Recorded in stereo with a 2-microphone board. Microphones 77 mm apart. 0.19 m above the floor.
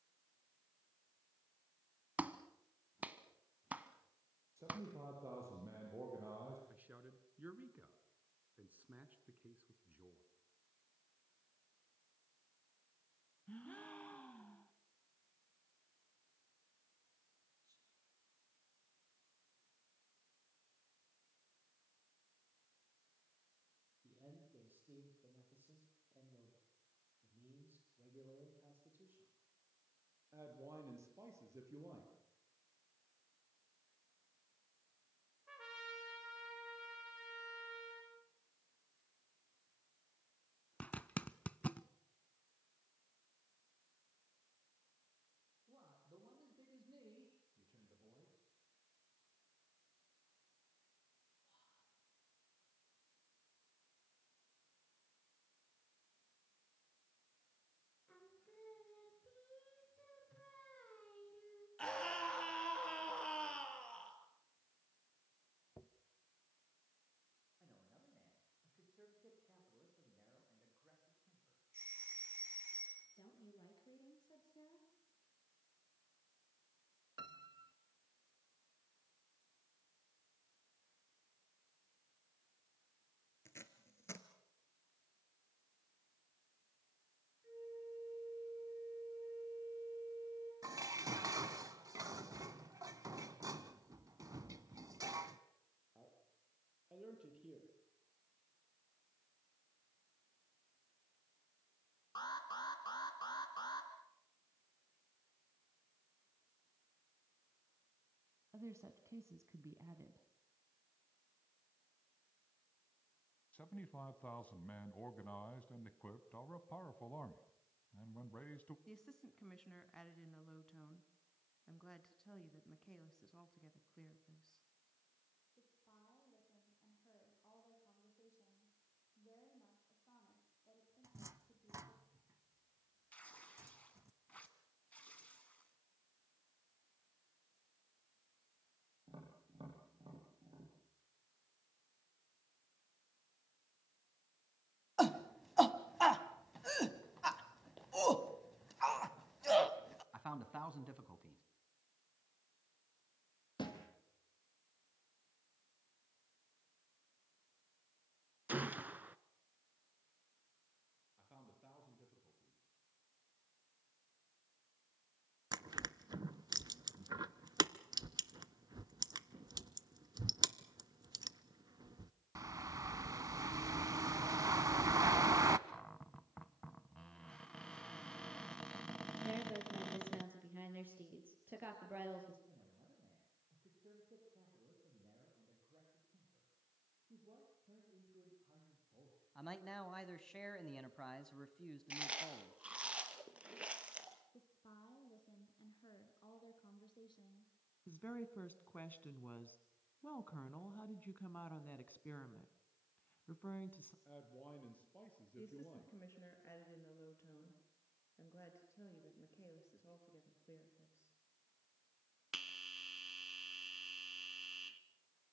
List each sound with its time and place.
2.2 s a clap: 20° right (ahead or behind), 1.2 m
4.6 s a man speaking: 35° right (ahead or behind), 7 m
6.7 s a man speaking: 20° right (ahead or behind), 2.5 m
13.5 s a gasp: 15° left (ahead or behind), 1.3 m
17.6 s whispering: 50° right (ahead or behind), 5.5 m
24.0 s a man speaking: 25° right (ahead or behind), 8.5 m
30.3 s a man speaking: 35° right (ahead or behind), 6 m
35.5 s a trumpet: 10° right (ahead or behind), 6.5 m
40.8 s a zipper: 15° left (ahead or behind), 0.5 m
45.7 s a man speaking: 65° right (ahead or behind), 8 m
51.4 s whispering: 80° left, 7 m
58.1 s singing: 15° left (ahead or behind), 2 m
61.8 s a scream: 10° left (ahead or behind), 4.5 m
65.8 s a dropped coin: 20° left (ahead or behind), 0.6 m
67.6 s a man speaking: 15° right (ahead or behind), 10 m
71.7 s a doorbell: 30° right (ahead or behind), 5.5 m
73.2 s a woman speaking: 60° left (ahead or behind), 5 m
77.2 s a piano: 70° right (ahead or behind), 1.0 m
83.5 s tape being pulled: 30° left (ahead or behind), 1.6 m
87.4 s a flute: 30° right (ahead or behind), 4.5 m
90.6 s dishes clattering: 45° right (ahead or behind), 1.1 m
96.0 s a man speaking: 10° right (ahead or behind), 5.5 m
102.2 s an alarm: 60° left (ahead or behind), 3 m
108.5 s a woman speaking: 35° right (ahead or behind), 1.4 m
113.5 s a man speaking: 20° left (ahead or behind), 1.0 m
118.9 s a woman speaking: 5° left (ahead or behind), 1.7 m
125.6 s a woman speaking: 35° left (ahead or behind), 9.5 m
131.0 s a cupboard door: 40° right (ahead or behind), 0.7 m
133.1 s tearing paper: 15° left (ahead or behind), 1.7 m
139.1 s tapping: 80° right, 6.5 m
145.0 s a shout: centre (ahead or behind), 1.1 m
150.1 s a man speaking: 15° right (ahead or behind), 1.4 m
153.6 s a thud: 70° left (ahead or behind), 3 m
158.5 s a gunshot: 20° right (ahead or behind), 0.7 m
161.2 s a man speaking: 10° right (ahead or behind), 5.5 m
165.5 s crushing: 55° right (ahead or behind), 0.6 m
172.3 s a bird: 45° right (ahead or behind), 0.6 m
175.7 s a cupboard door: 10° left (ahead or behind), 0.5 m
179.2 s a woman speaking: 25° right (ahead or behind), 5 m
182.5 s a man speaking: 80° right, 6 m
189.3 s a man speaking: 5° left (ahead or behind), 1.2 m
191.9 s chewing: 15° right (ahead or behind), 1.9 m
194.3 s a woman speaking: 65° left (ahead or behind), 3 m
197.9 s a woman speaking: 20° left (ahead or behind), 1.5 m
204.1 s a man speaking: 20° left (ahead or behind), 4.5 m
205.4 s a woman speaking: 35° left (ahead or behind), 5 m
212.3 s a bell: 5° right (ahead or behind), 1.5 m